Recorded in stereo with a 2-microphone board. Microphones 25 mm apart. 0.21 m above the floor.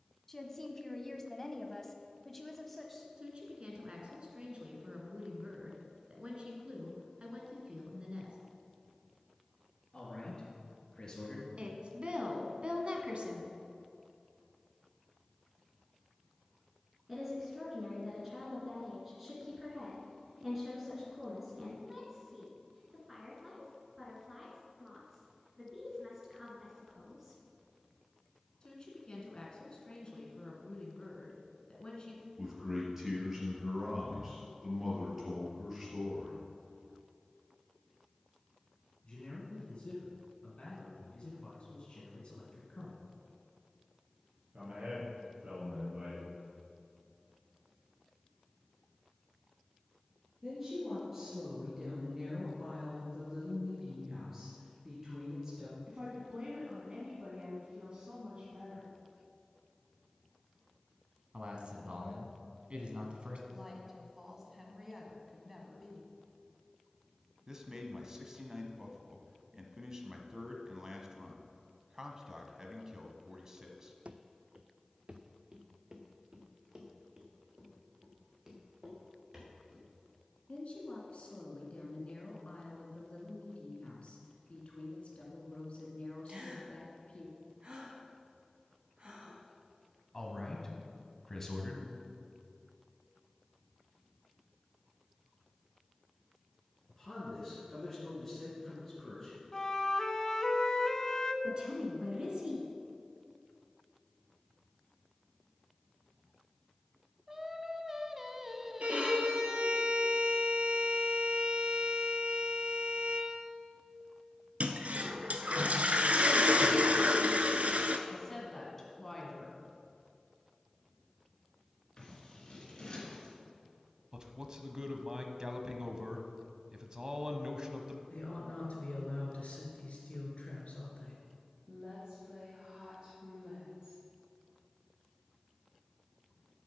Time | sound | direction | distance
0.3 | a woman speaking | 20° left (ahead or behind) | 1.3 m
3.2 | a woman speaking | 45° right (ahead or behind) | 2 m
9.9 | a man speaking | 30° left (ahead or behind) | 3.5 m
11.6 | a woman speaking | 45° right (ahead or behind) | 1.6 m
17.1 | a woman speaking | 15° right (ahead or behind) | 2.5 m
21.8 | a woman speaking | 15° right (ahead or behind) | 2.5 m
28.6 | a woman speaking | 35° left (ahead or behind) | 2.5 m
32.4 | a man speaking | 10° right (ahead or behind) | 3.5 m
39.0 | a man speaking | 45° left (ahead or behind) | 2.5 m
44.5 | a man speaking | 55° right (ahead or behind) | 4 m
50.4 | a woman speaking | 20° right (ahead or behind) | 3 m
55.9 | a woman speaking | 40° right (ahead or behind) | 2 m
61.3 | a man speaking | 45° right (ahead or behind) | 1.7 m
63.5 | a woman speaking | 10° right (ahead or behind) | 1.9 m
67.5 | a man speaking | 25° right (ahead or behind) | 1.3 m
74.0 | running footsteps | 70° right (ahead or behind) | 0.6 m
80.5 | a woman speaking | 55° left (ahead or behind) | 2.5 m
86.3 | a gasp | 40° right (ahead or behind) | 2 m
90.1 | a man speaking | 20° left (ahead or behind) | 1.5 m
96.9 | a man speaking | 5° left (ahead or behind) | 3 m
99.5 | a flute | 25° left (ahead or behind) | 0.6 m
101.4 | a woman speaking | 40° right (ahead or behind) | 3 m
107.3 | singing | 15° right (ahead or behind) | 0.7 m
108.8 | a violin | 70° right (ahead or behind) | 1.6 m
114.6 | a toilet flushing | 75° right (ahead or behind) | 0.7 m
118.1 | a woman speaking | 15° left (ahead or behind) | 2 m
122.0 | scissors | 35° left (ahead or behind) | 3 m
124.1 | a man speaking | 25° right (ahead or behind) | 1.0 m
128.1 | a man speaking | 65° left (ahead or behind) | 2.5 m
131.7 | a woman speaking | 25° right (ahead or behind) | 3 m